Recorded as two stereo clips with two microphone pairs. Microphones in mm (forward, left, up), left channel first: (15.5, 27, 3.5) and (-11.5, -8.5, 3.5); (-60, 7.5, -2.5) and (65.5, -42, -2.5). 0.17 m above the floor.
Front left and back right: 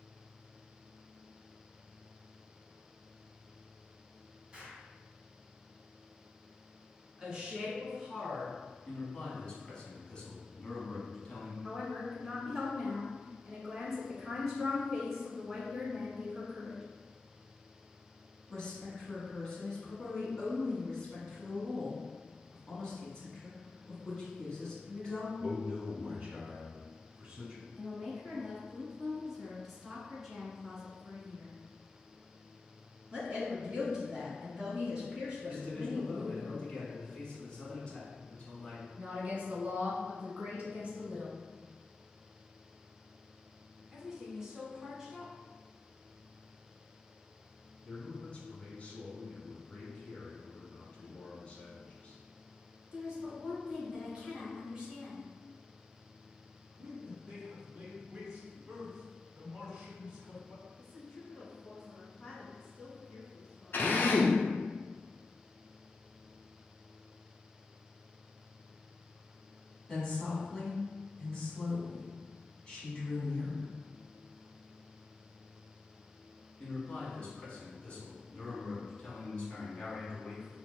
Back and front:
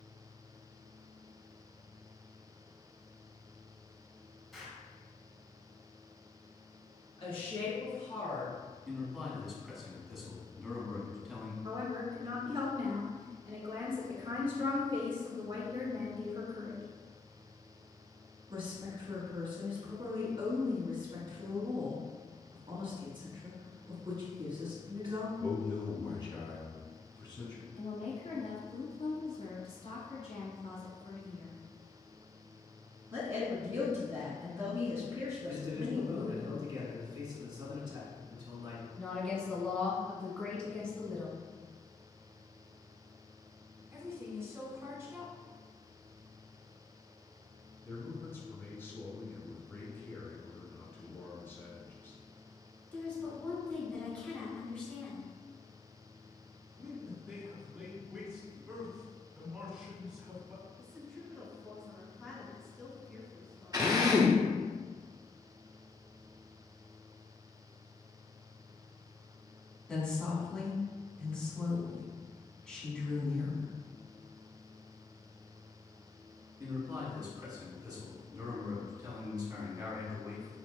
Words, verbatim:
A shape of horror. In reply to this pressing epistle, Nuremberg was telling her, however, could not be helped now, and a glance at the kind, strong face of the white-haired man gave her courage. Respect for a person is probably only respect for the law, honesty, et cetera, of which he gives us an example. Oh no, my child, for such a... And will make her enough blue-blown reserve to stock her jam closet for a year. Let Edward yield to that, and though he has pierced us... His division will move and held together in the face of the southern attack until night. Not against the law, of the great against the little. Everything is so parched up. Their movements were made slowly and with great care in order not to alarm the savages. There is but one thing that I cannot understand. When they have laid waste the earth, the Martians have but... The centripetal force on our planet is still fearfully strong. Then softly and slowly, she drew nearer. In reply to this pressing epistle, Nuremberg was telling Miss Farringarian to wait for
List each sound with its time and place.
4.5 s an explosion: 115° right, 1.6 m
7.2 s a woman speaking: 170° left, 1.9 m
8.9 s a man speaking: 60° left, 1.0 m
11.6 s a woman speaking: 45° right, 1.3 m
18.5 s a woman speaking: 10° right, 1.4 m
25.4 s a man speaking: 175° right, 1.7 m
27.8 s a woman speaking: 140° left, 1.7 m
33.1 s a woman speaking: 70° right, 1.8 m
35.5 s a man speaking: 5° left, 1.3 m
39.0 s a woman speaking: 125° right, 1.2 m
43.9 s a woman speaking: 65° right, 1.2 m
47.9 s a man speaking: 95° left, 1.3 m
52.9 s a woman speaking: 140° right, 1.4 m
56.8 s a man speaking: 85° right, 1.2 m
60.8 s a woman speaking: 75° left, 1.1 m
63.7 s a drill: 30° left, 0.8 m
69.9 s a woman speaking: 85° left, 1.4 m
76.6 s a man speaking: 10° left, 1.3 m